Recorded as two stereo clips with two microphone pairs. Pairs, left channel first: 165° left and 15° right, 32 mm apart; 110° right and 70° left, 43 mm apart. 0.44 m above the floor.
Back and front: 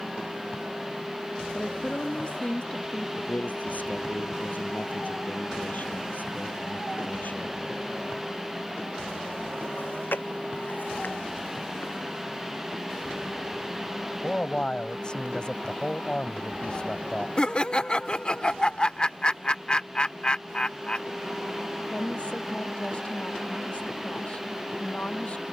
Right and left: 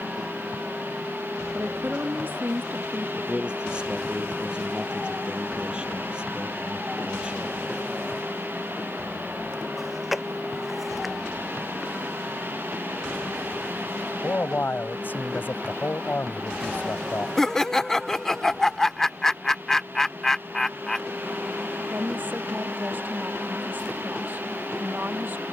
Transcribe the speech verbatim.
So put on these things that people... The greatest discovery is the methods of litigation spoken in literature. For a while, it seemed as if the whole army would be swept off. Then the signal just came out and the cross, and on his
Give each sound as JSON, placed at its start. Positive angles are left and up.
{"t": 1.6, "sound": "a woman speaking", "azimuth_deg": 110}
{"t": 3.2, "sound": "a man speaking", "azimuth_deg": 135}
{"t": 9.8, "sound": "chewing", "azimuth_deg": 155}
{"t": 14.2, "sound": "a man speaking", "azimuth_deg": -140}
{"t": 17.4, "sound": "laughter", "azimuth_deg": 175}
{"t": 21.9, "sound": "a woman speaking", "azimuth_deg": 115}